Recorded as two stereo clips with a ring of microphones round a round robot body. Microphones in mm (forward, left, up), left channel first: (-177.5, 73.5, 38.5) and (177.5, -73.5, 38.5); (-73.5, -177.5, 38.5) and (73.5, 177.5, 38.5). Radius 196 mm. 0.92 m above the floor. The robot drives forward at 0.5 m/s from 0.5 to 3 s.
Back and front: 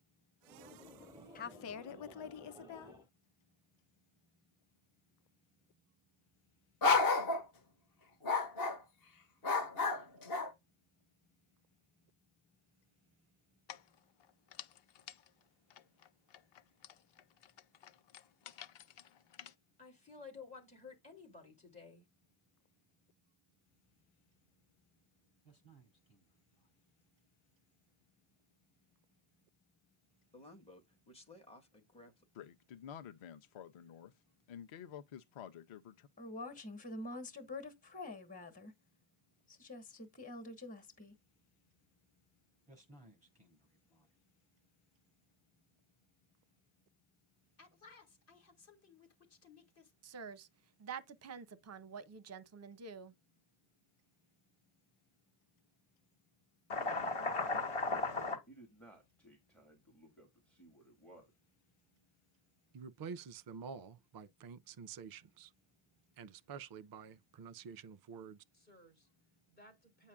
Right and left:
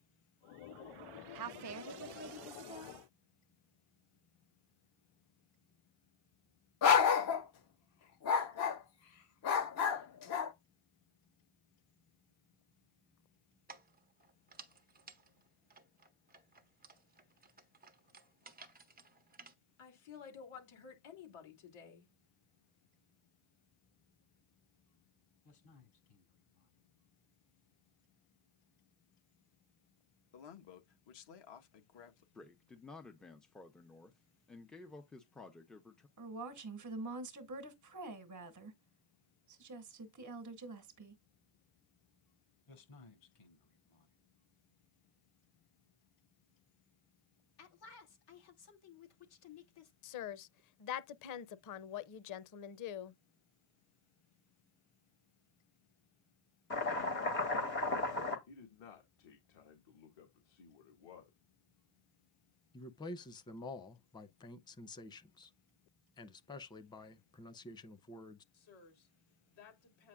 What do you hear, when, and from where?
1.4 s a woman speaking: 90° left, 0.6 m; by 3.0 s 150° left, 1.0 m
6.8 s a dog barking: 165° right, 1.1 m
13.7 s keys jangling: 135° left, 0.7 m
19.8 s a woman speaking: 130° right, 3 m
25.4 s a man speaking: 125° right, 7.5 m
30.3 s a man speaking: 125° right, 1.3 m
32.4 s a man speaking: 160° left, 0.6 m
36.2 s a woman speaking: 95° left, 1.2 m
42.7 s a man speaking: 95° right, 6.5 m
47.6 s a man speaking: 145° right, 2.5 m
50.0 s a woman speaking: 70° right, 0.7 m
56.7 s chopping: 175° right, 2.5 m
58.5 s a man speaking: 115° right, 1.5 m
62.7 s a man speaking: 35° right, 0.6 m
68.5 s a woman speaking: 135° right, 3.5 m